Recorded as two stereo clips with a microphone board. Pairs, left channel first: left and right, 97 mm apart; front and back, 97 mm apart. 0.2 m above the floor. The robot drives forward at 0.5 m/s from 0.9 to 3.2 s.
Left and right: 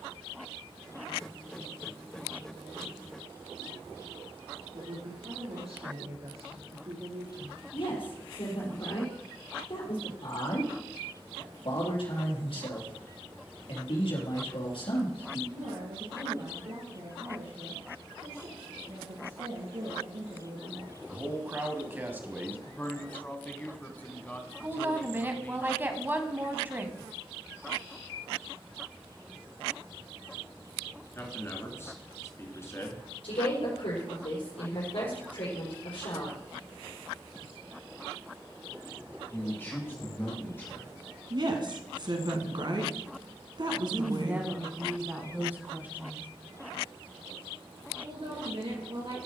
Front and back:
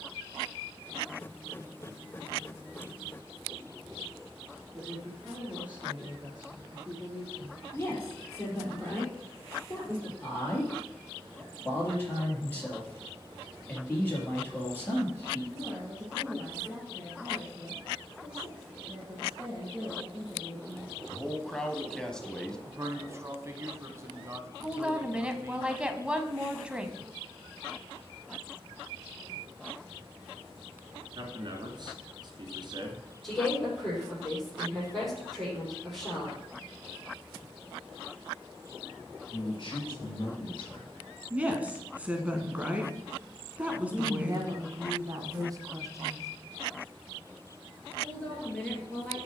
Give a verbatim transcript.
Yes, said Butterfly. That was I, Father Time himself, and these are my twelve sons. The whole crowd of castaways preparing to throw off the Huberts and got... Hold on a minute while I get one more drink. Captain Everts, Caesar said. She gave a proof of this in her first treatment of Charlotte. You will choose the mountain track. Yes, said Button Bright. That was the way. Never agree about those questions. Hold on a minute while I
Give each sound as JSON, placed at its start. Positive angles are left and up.
{"t": 4.7, "sound": "a woman speaking", "azimuth_deg": -105, "distance_m": 4.5}
{"t": 7.7, "sound": "a woman speaking", "azimuth_deg": 70, "distance_m": 4.5}
{"t": 10.2, "sound": "a man speaking", "azimuth_deg": 70, "distance_m": 4.5}
{"t": 15.5, "sound": "a woman speaking", "azimuth_deg": -105, "distance_m": 3.5}
{"t": 21.1, "sound": "a man speaking", "azimuth_deg": -70, "distance_m": 1.2}
{"t": 22.7, "sound": "a man speaking", "azimuth_deg": 145, "distance_m": 1.1}
{"t": 24.6, "sound": "a woman speaking", "azimuth_deg": -120, "distance_m": 1.0}
{"t": 31.1, "sound": "a man speaking", "azimuth_deg": 150, "distance_m": 2.5}
{"t": 33.2, "sound": "a woman speaking", "azimuth_deg": 85, "distance_m": 6.0}
{"t": 39.3, "sound": "a man speaking", "azimuth_deg": 35, "distance_m": 2.5}
{"t": 41.3, "sound": "a woman speaking", "azimuth_deg": -110, "distance_m": 1.7}
{"t": 43.9, "sound": "a woman speaking", "azimuth_deg": -155, "distance_m": 1.7}
{"t": 48.0, "sound": "a woman speaking", "azimuth_deg": -75, "distance_m": 4.0}